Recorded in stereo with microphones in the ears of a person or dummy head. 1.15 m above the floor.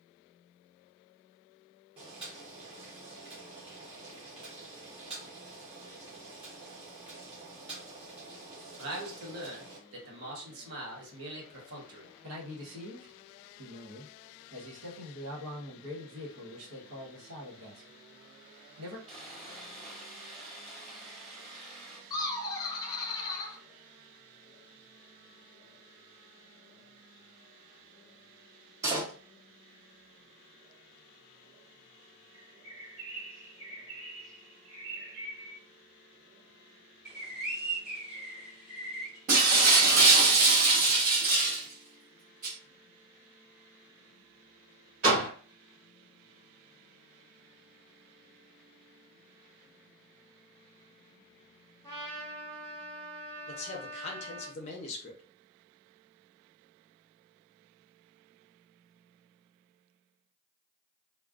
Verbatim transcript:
But I was to learn that the Martian smile is merely perfunctory. Can I be deceived? He murmured, as he stepped into the oblong and braided vehicle which they called the salad basket. Never... Let's have the contents of the manuscript.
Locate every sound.
2.0 s boiling: 25° right (ahead or behind), 0.8 m
8.8 s a man speaking: 75° right (ahead or behind), 1.0 m
12.2 s a man speaking: 80° right, 1.0 m
19.1 s sawing: 40° right (ahead or behind), 1.4 m
22.1 s laughter: 20° left (ahead or behind), 0.7 m
28.8 s a door slam: 15° right (ahead or behind), 0.8 m
32.3 s a bird: 65° right (ahead or behind), 1.3 m
37.0 s a bird: 5° right (ahead or behind), 1.2 m
39.3 s breaking glass: 45° right (ahead or behind), 1.0 m
45.0 s a door slam: 60° right (ahead or behind), 1.6 m
51.8 s a trumpet: 60° right (ahead or behind), 1.0 m
53.5 s a man speaking: 35° left (ahead or behind), 0.6 m